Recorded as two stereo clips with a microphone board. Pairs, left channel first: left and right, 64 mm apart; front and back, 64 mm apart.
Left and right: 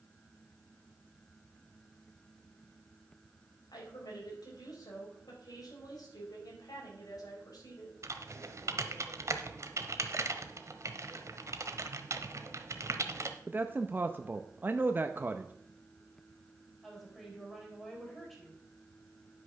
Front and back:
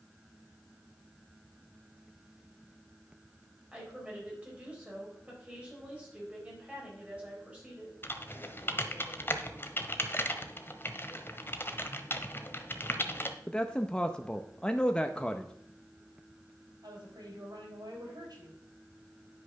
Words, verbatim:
I permitted it to do so, occasionally stooping and patting it as I proceeded. But that's impossible. I know that cottage. I was afraid your running away would hurt you.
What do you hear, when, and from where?
3.7 s a woman speaking: 110° left, 4 m
8.0 s typing on a keyboard: 55° right, 1.0 m
13.5 s a man speaking: 65° right, 0.6 m
16.8 s a woman speaking: 175° left, 4.5 m